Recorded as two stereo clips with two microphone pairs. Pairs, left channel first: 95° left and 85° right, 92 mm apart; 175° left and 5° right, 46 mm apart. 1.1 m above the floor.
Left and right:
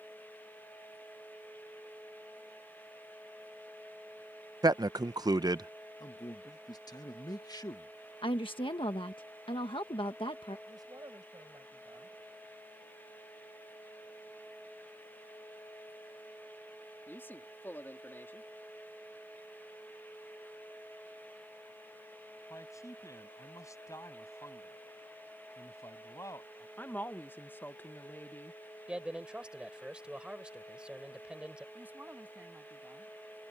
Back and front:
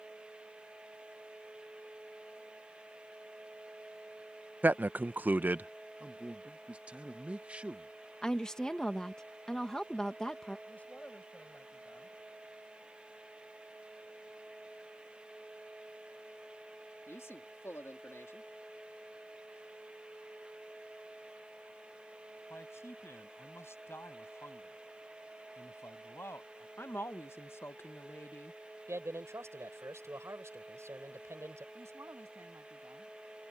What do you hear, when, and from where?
4.6 s a man speaking: 50° right
6.0 s a man speaking: 55° left
8.2 s a woman speaking: 100° left
10.7 s a woman speaking: 130° right
17.1 s a man speaking: 160° left
22.5 s a man speaking: 150° left
26.8 s a woman speaking: 165° left
28.9 s a man speaking: 5° right
31.8 s a woman speaking: 15° right